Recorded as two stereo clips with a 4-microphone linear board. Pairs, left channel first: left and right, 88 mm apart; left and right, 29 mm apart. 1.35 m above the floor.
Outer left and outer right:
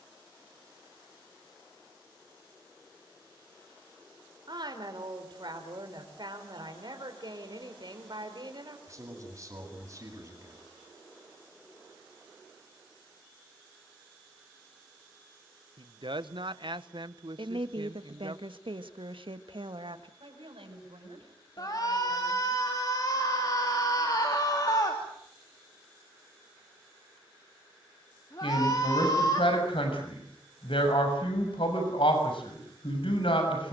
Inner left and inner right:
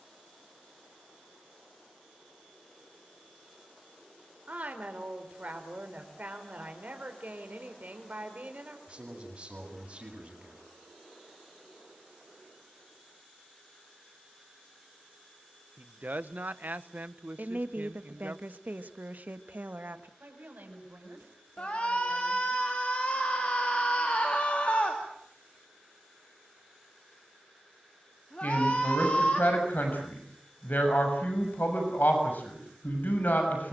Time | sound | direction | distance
4.5 | a woman speaking | 55° right (ahead or behind) | 4.5 m
8.9 | a man speaking | 35° right (ahead or behind) | 7.5 m
15.8 | a man speaking | 65° right (ahead or behind) | 1.4 m
17.4 | a woman speaking | 75° right (ahead or behind) | 1.7 m
20.2 | a woman speaking | 90° right | 7.5 m
21.6 | a shout | 45° left (ahead or behind) | 3 m
28.4 | a man speaking | 80° left | 6.5 m